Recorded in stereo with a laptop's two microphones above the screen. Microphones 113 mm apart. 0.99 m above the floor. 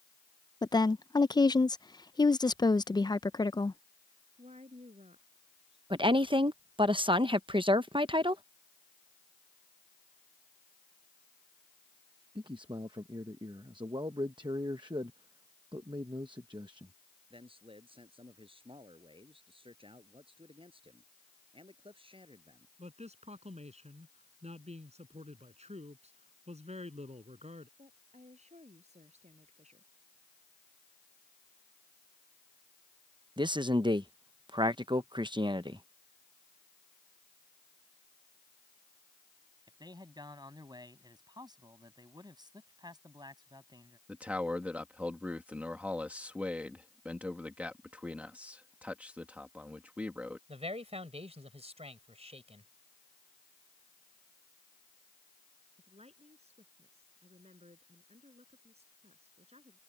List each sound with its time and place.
0.6 s a woman speaking: 40° left (ahead or behind)
4.4 s a woman speaking: 70° right (ahead or behind)
5.9 s a woman speaking: 45° right (ahead or behind)
12.3 s a man speaking: 45° right (ahead or behind)
17.3 s a man speaking: 50° right (ahead or behind)
22.8 s a man speaking: 70° right (ahead or behind)
27.8 s a woman speaking: 80° right
33.4 s a man speaking: 45° right (ahead or behind)
39.7 s a man speaking: 40° right (ahead or behind)
44.1 s a man speaking: 10° right (ahead or behind)
50.5 s a man speaking: 65° right (ahead or behind)
55.8 s a woman speaking: 70° right (ahead or behind)